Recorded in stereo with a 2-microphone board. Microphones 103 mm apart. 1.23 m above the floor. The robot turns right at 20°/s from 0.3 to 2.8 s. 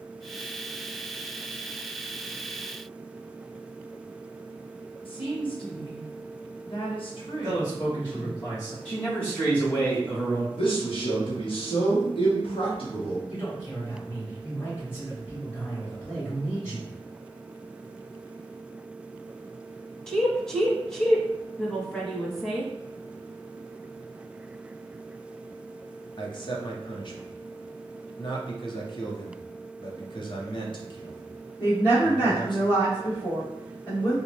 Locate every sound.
5.0 s a woman speaking: 55° left (ahead or behind), 1.1 m
7.4 s a man speaking: 30° left (ahead or behind), 1.5 m
8.8 s a man speaking: 10° left (ahead or behind), 1.9 m
10.6 s a man speaking: 60° left (ahead or behind), 0.9 m
13.3 s a man speaking: 25° left (ahead or behind), 2.0 m
20.1 s a woman speaking: 5° left (ahead or behind), 0.8 m
26.2 s a man speaking: 50° left (ahead or behind), 0.7 m
31.6 s a woman speaking: 25° left (ahead or behind), 1.2 m